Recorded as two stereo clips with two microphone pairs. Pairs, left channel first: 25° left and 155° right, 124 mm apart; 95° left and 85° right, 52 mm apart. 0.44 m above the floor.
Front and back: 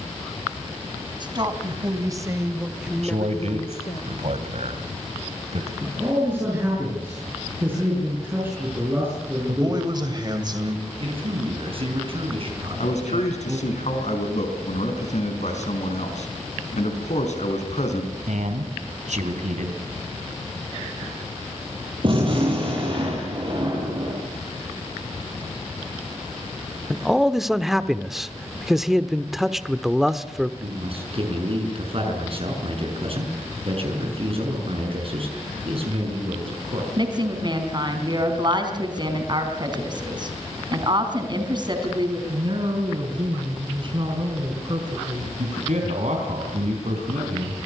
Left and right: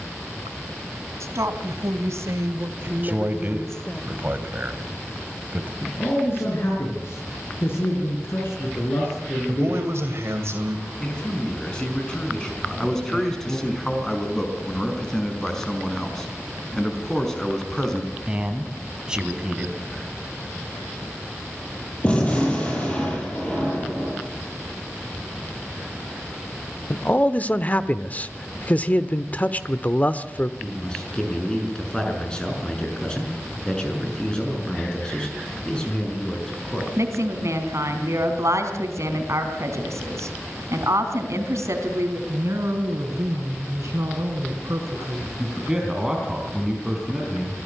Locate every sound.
1.2 s a woman speaking: 105° right, 3 m; by 4.0 s 25° left, 1.4 m
3.0 s a man speaking: 140° right, 2 m
5.8 s a man speaking: 135° left, 5.5 m
9.5 s a man speaking: 105° right, 2.5 m
11.0 s a man speaking: 165° left, 4.5 m
12.8 s a man speaking: 10° left, 4 m
18.2 s a man speaking: 160° right, 3 m
22.0 s a gunshot: 160° left, 9 m
26.9 s a man speaking: 120° left, 0.8 m
30.6 s a man speaking: 165° left, 6 m
37.0 s a woman speaking: 105° right, 3.5 m
42.3 s a man speaking: 110° right, 4.5 m
45.4 s a man speaking: 165° right, 4 m